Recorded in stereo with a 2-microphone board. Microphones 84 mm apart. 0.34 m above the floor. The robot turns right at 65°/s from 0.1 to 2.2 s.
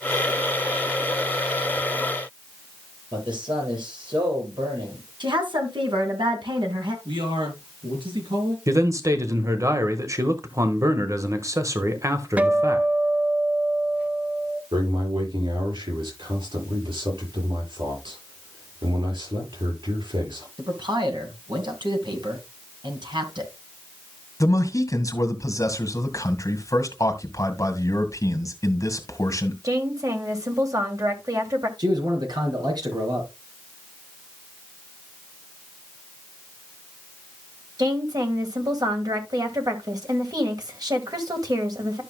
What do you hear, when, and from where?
3.1 s a man speaking: 65° right (ahead or behind), 6.5 m
5.2 s a woman speaking: 70° right (ahead or behind), 2.5 m
7.0 s a man speaking: 75° right (ahead or behind), 5 m
8.7 s a man speaking: 40° right (ahead or behind), 1.1 m
12.4 s a guitar: 20° right (ahead or behind), 0.6 m
14.7 s a man speaking: 75° right (ahead or behind), 6 m
20.6 s a man speaking: 65° right (ahead or behind), 3 m
24.4 s a man speaking: 40° left (ahead or behind), 1.9 m
29.6 s a woman speaking: 45° right (ahead or behind), 2.0 m
31.8 s a man speaking: 55° right (ahead or behind), 5 m
37.8 s a woman speaking: 50° right (ahead or behind), 2 m